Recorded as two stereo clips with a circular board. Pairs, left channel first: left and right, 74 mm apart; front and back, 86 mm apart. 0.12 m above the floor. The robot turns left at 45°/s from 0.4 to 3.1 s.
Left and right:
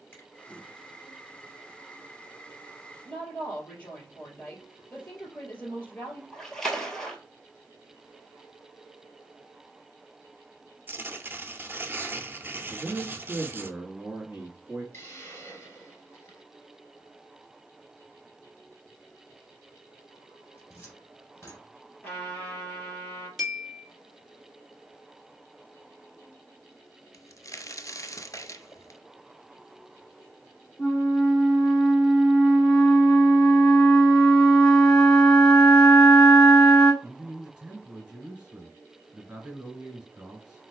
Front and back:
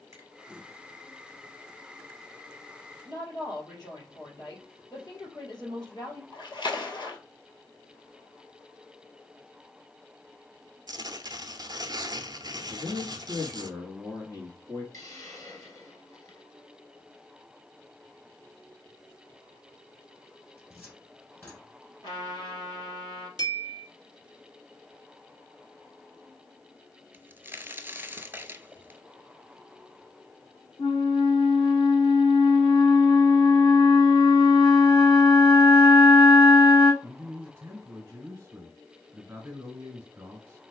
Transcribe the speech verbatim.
Not at all, rejoined Forsyth. The fingerprint is the most valuable... This figure wore a quick...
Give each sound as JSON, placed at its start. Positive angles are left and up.
{"t": 0.1, "sound": "a finger snap", "azimuth_deg": 135, "distance_m": 2.0}
{"t": 3.0, "sound": "a woman speaking", "azimuth_deg": 25, "distance_m": 3.5}
{"t": 6.3, "sound": "a splash", "azimuth_deg": 10, "distance_m": 1.2}
{"t": 10.9, "sound": "tearing paper", "azimuth_deg": -150, "distance_m": 0.5}
{"t": 12.7, "sound": "a man speaking", "azimuth_deg": -30, "distance_m": 1.3}
{"t": 14.9, "sound": "a hiss", "azimuth_deg": 40, "distance_m": 1.8}
{"t": 20.6, "sound": "a cupboard door", "azimuth_deg": 50, "distance_m": 1.8}
{"t": 22.0, "sound": "a trumpet", "azimuth_deg": 25, "distance_m": 3.0}
{"t": 23.4, "sound": "a bell", "azimuth_deg": 5, "distance_m": 2.0}
{"t": 27.1, "sound": "a crack", "azimuth_deg": 120, "distance_m": 0.5}
{"t": 30.8, "sound": "a flute", "azimuth_deg": 25, "distance_m": 2.5}
{"t": 37.0, "sound": "a man speaking", "azimuth_deg": -155, "distance_m": 1.8}